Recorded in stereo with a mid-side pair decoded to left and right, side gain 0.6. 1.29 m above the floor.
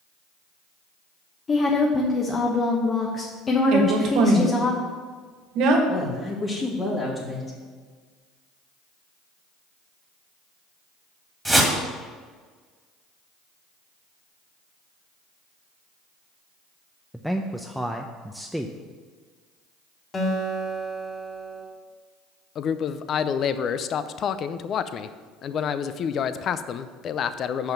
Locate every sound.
1.5 s a woman speaking: 30° left, 1.1 m
3.7 s a woman speaking: 65° right, 1.8 m
5.9 s a woman speaking: 35° left, 2.5 m
11.4 s a whoosh: 5° right, 2 m
17.1 s a man speaking: straight ahead, 0.6 m
20.1 s a guitar: 30° left, 1.9 m
22.6 s a man speaking: 50° left, 0.5 m